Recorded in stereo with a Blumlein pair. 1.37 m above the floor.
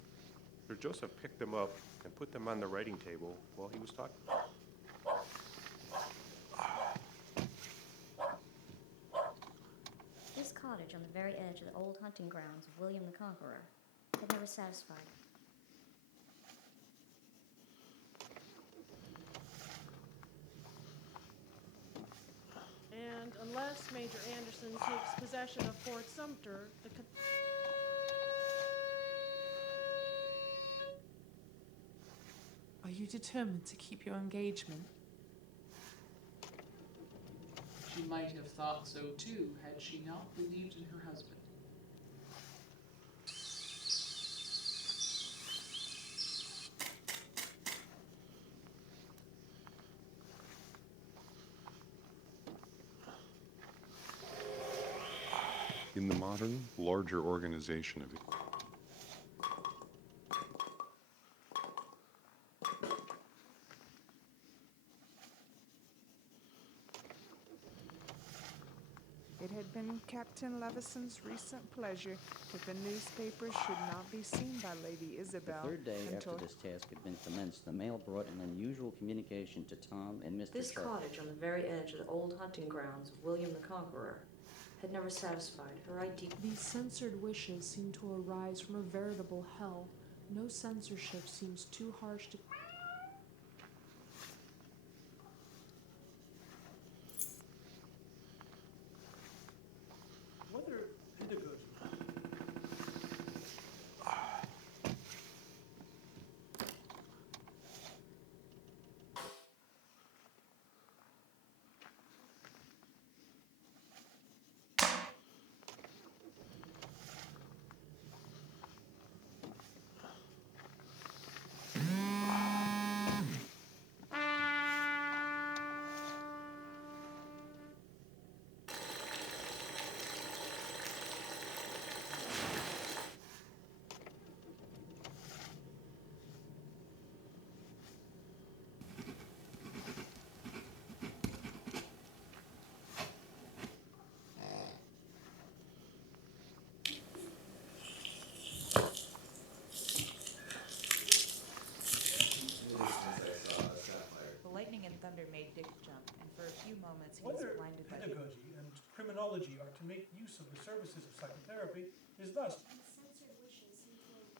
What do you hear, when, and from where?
0.7 s a man speaking: 10° right, 1.2 m
4.3 s a dog barking: 10° right, 8.5 m
10.3 s a woman speaking: 55° left, 1.6 m
14.1 s knocking: 35° left, 0.8 m
22.9 s a woman speaking: 5° left, 1.6 m
27.1 s a violin: 65° left, 4.5 m
32.8 s a woman speaking: 15° right, 1.8 m
37.9 s a woman speaking: 15° right, 9 m
43.3 s a bird: 5° right, 0.9 m
46.8 s a gunshot: 25° right, 3 m
54.2 s sawing: 15° right, 9.5 m
56.0 s a man speaking: 5° right, 0.6 m
58.3 s knocking: 55° left, 1.7 m
62.8 s a snare drum: 55° left, 5.5 m
69.4 s a woman speaking: 10° right, 0.7 m
75.5 s a man speaking: 15° left, 0.8 m
80.5 s a woman speaking: 10° right, 4.5 m
86.4 s a woman speaking: 30° right, 1.1 m
92.5 s a cat meowing: 55° left, 4.5 m
97.1 s keys jangling: 25° left, 0.7 m
100.5 s a man speaking: 60° left, 3 m
101.8 s a gunshot: 45° right, 1.8 m
106.5 s tearing paper: 50° right, 1.3 m
109.2 s a snare drum: 20° left, 8 m
114.8 s a clap: 20° right, 2.0 m
121.8 s a phone buzzing: 15° right, 0.6 m
124.1 s a trumpet: 15° left, 3 m
128.7 s boiling: 10° right, 3.5 m
132.1 s a whoosh: 10° right, 0.7 m
138.8 s writing: 20° right, 2.5 m
144.4 s a squeak: 55° left, 4 m
146.8 s crushing: 10° right, 4 m
152.6 s a man speaking: 65° right, 3 m
154.4 s a woman speaking: 50° right, 2.0 m
157.2 s a man speaking: 5° left, 8.5 m
162.7 s a woman speaking: 45° right, 3.5 m